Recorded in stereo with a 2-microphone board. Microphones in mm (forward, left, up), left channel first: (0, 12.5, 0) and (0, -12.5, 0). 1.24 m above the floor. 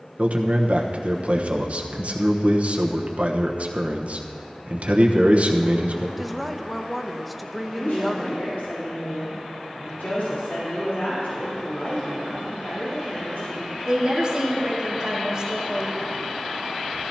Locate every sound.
0.2 s a man speaking: 55° right (ahead or behind), 1.2 m
6.2 s a woman speaking: centre (ahead or behind), 0.8 m
7.8 s a woman speaking: 75° left (ahead or behind), 5 m
13.8 s a woman speaking: 25° right (ahead or behind), 2.5 m